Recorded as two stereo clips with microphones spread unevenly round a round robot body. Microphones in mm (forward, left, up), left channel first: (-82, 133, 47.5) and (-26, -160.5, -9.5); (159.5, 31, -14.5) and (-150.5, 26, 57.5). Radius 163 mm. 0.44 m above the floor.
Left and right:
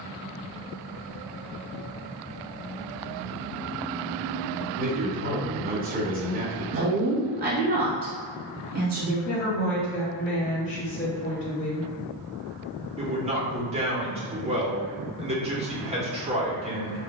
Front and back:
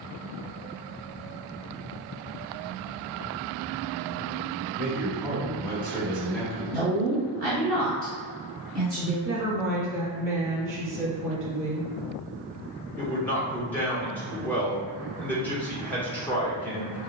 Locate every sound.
4.8 s a man speaking: 60° right, 1.5 m
6.7 s a woman speaking: 110° right, 1.3 m
9.2 s a woman speaking: 140° left, 1.3 m
13.0 s a man speaking: 55° right, 1.0 m